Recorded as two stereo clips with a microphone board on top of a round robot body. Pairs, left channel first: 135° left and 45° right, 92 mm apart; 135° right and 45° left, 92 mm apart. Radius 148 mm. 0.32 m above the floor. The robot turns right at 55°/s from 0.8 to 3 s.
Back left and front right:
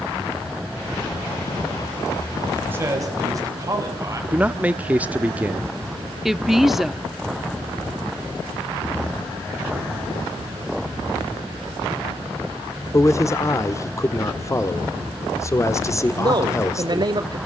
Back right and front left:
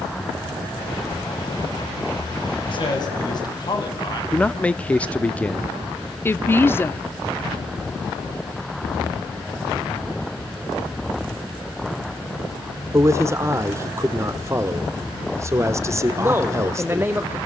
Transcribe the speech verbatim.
Says it is calling on. Do not make haste to begin. Ibiza. But with his eye he could not follow, so as to see aught no, else. In the name of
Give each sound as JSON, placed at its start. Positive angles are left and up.
{"t": 2.7, "sound": "a man speaking", "azimuth_deg": -115, "distance_m": 4.5}
{"t": 4.3, "sound": "a man speaking", "azimuth_deg": -85, "distance_m": 1.0}
{"t": 6.2, "sound": "a woman speaking", "azimuth_deg": -130, "distance_m": 0.9}
{"t": 12.9, "sound": "a man speaking", "azimuth_deg": 90, "distance_m": 1.7}
{"t": 16.2, "sound": "a man speaking", "azimuth_deg": -20, "distance_m": 1.7}